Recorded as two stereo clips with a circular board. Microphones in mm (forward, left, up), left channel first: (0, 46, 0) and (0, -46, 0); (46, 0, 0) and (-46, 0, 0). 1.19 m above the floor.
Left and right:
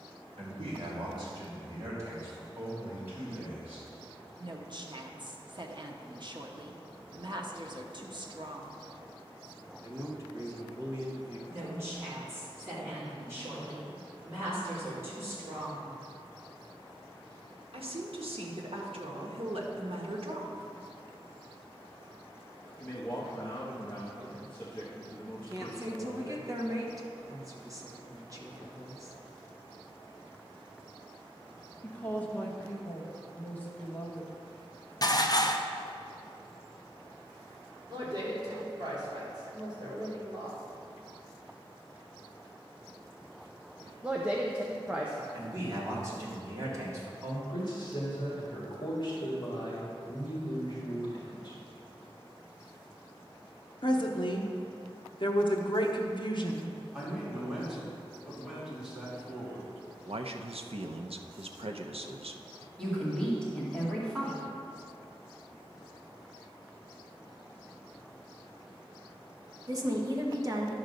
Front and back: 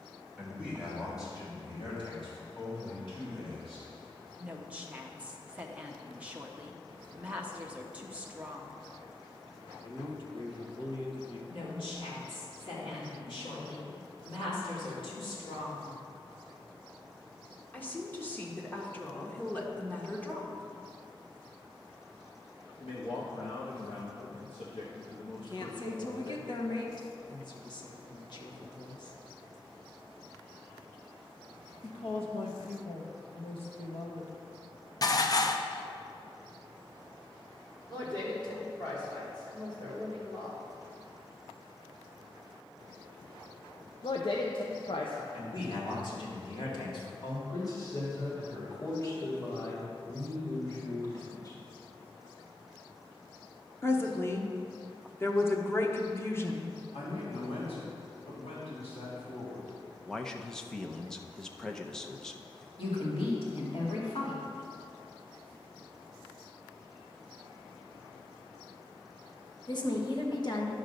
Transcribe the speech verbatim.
And we have oxygen in the air tanks for only two days. No chance, said Anthony shortly. Masters are too strong. No chance, said Anthony shortly. Masters are too strong. I seem to see that after all, he'll let the matter drop. He may walk around and around subjected to the most... Can't say until we get there, mate. Answered the second in a cheerful voice. He calls my people most beloved. Lord David took the prize fights, unless they're winning lost. Lord David took the prize fights. And we have oxygen in the air tanks for home. Princess Zenta and her court stood by, bringing luxury attention. Presently, there was a great confusion. I mean, the winter. What went is that forward? Why should his feelings, his prejudices? You compete in every fight. This may either be done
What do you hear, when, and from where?
0.4 s a man speaking: 80° right, 1.4 m; by 3.9 s 20° right, 4.5 m
4.4 s a woman speaking: 105° right, 0.9 m
9.8 s a man speaking: 30° right, 1.5 m
11.5 s a woman speaking: 30° right, 3.5 m
17.7 s a woman speaking: 70° right, 1.4 m
22.8 s a man speaking: 15° left, 1.2 m
25.4 s a woman speaking: 35° right, 1.3 m
31.8 s a woman speaking: 15° left, 1.0 m
35.0 s dishes clattering: 45° left, 0.5 m
37.9 s a woman speaking: 45° right, 3 m
44.0 s a woman speaking: 15° right, 0.7 m
45.3 s a man speaking: 35° right, 2 m
47.5 s a man speaking: 50° left, 1.8 m
53.8 s a woman speaking: 60° left, 0.9 m
56.9 s a man speaking: 5° right, 2.5 m
60.1 s a man speaking: 85° right, 0.7 m
62.8 s a woman speaking: 10° left, 2 m
69.7 s a woman speaking: 40° right, 1.2 m